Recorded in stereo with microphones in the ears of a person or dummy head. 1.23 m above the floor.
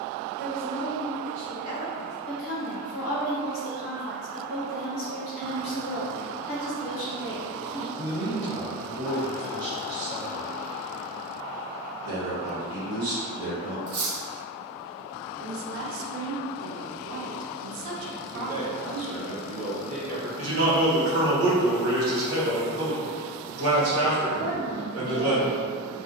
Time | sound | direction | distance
0.4 | a woman speaking | 60° right (ahead or behind) | 1.8 m
2.3 | a woman speaking | 45° left (ahead or behind) | 0.7 m
8.0 | a man speaking | 55° right (ahead or behind) | 1.4 m
12.1 | a man speaking | 65° right (ahead or behind) | 1.5 m
13.9 | cutlery clinking | 45° right (ahead or behind) | 0.6 m
15.4 | a woman speaking | 75° right (ahead or behind) | 0.6 m
18.3 | a man speaking | 45° right (ahead or behind) | 0.5 m
20.4 | a man speaking | 80° right | 1.1 m
24.4 | a woman speaking | 60° right (ahead or behind) | 1.1 m